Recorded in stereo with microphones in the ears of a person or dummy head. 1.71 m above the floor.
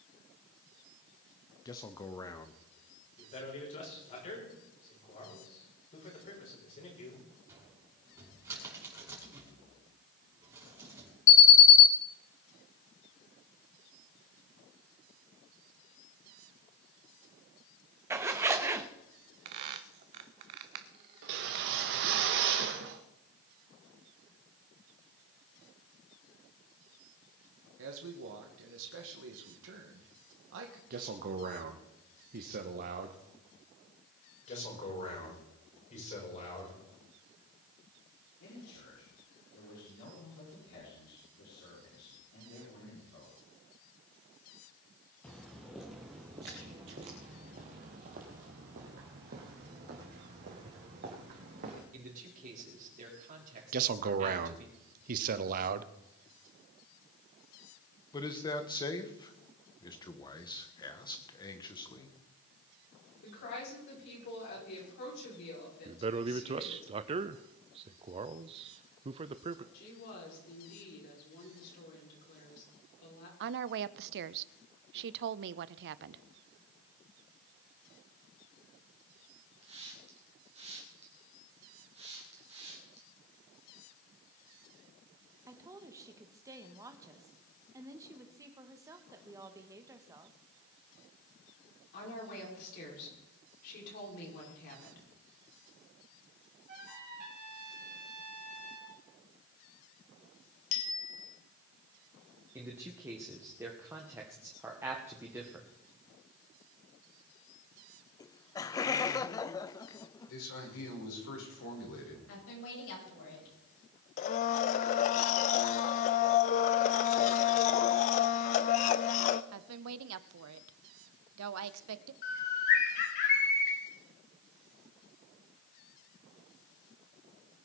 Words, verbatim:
Guess I'll go around. You'd better leave it to us to flutter, said Quarles, who for the purpose of this interview... As we walked, and especially as we turned, I could... Guess I'll go around, he said aloud. Guess I'll go around, he said aloud. In the church, there was no one but the peasants, the servants, and their women folk. In the two cases, their context... Guess I'll go around, he said aloud. But is that safe? Mister Weiss asked anxiously. The cries of the people at the approach of the elephant... You better leave it to us, Doctor, said Quarles, who for the purpose... She was, indeed, as one historian declares, a On our way up the stairs, she told me what had happened. I told her she could stay and watch us. And then she would see for herself that we all behaved ourselves. On our way up the stairs, she told me what had happened. In the two cases, their contexts are apt to be different. This idea was first formulated. I've been waiting up for it. I've been waiting up for it. Though I expected...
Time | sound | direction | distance
1.6 | a man speaking | 20° left (ahead or behind) | 0.6 m
3.2 | a man speaking | 40° left (ahead or behind) | 5 m
7.5 | a cupboard door | 15° right (ahead or behind) | 5.5 m
11.3 | an alarm | 40° left (ahead or behind) | 6 m
18.1 | a zipper | 10° right (ahead or behind) | 1.1 m
19.4 | a squeak | 20° right (ahead or behind) | 0.6 m
21.2 | a whoosh | 55° right (ahead or behind) | 1.3 m
27.8 | a man speaking | 70° right (ahead or behind) | 1.9 m
30.9 | a man speaking | 45° right (ahead or behind) | 1.2 m
34.5 | a man speaking | 40° left (ahead or behind) | 5.5 m
38.4 | a man speaking | 90° left | 5.5 m
45.2 | footsteps | 10° left (ahead or behind) | 1.9 m
51.9 | a man speaking | 45° right (ahead or behind) | 4 m
53.7 | a man speaking | 50° right (ahead or behind) | 0.8 m
58.1 | a man speaking | 20° left (ahead or behind) | 1.5 m
63.2 | a woman speaking | 60° left (ahead or behind) | 6 m
65.8 | a man speaking | 30° right (ahead or behind) | 0.6 m
69.7 | a woman speaking | 55° left (ahead or behind) | 6 m
73.4 | a woman speaking | 60° right (ahead or behind) | 0.5 m
79.6 | a hiss | 35° right (ahead or behind) | 2.5 m
85.5 | a woman speaking | 15° right (ahead or behind) | 1.6 m
91.9 | a woman speaking | 55° left (ahead or behind) | 5.5 m
96.7 | a trumpet | 45° right (ahead or behind) | 4.5 m
100.7 | a bicycle bell | 45° left (ahead or behind) | 2 m
102.5 | a man speaking | 15° right (ahead or behind) | 1.5 m
108.2 | laughter | 25° left (ahead or behind) | 0.5 m
110.3 | a man speaking | 75° left (ahead or behind) | 5 m
112.3 | a woman speaking | 85° left | 8.5 m
114.2 | a blender | 40° left (ahead or behind) | 0.5 m
119.5 | a woman speaking | 85° right | 0.6 m
122.2 | a bird | 45° left (ahead or behind) | 2.5 m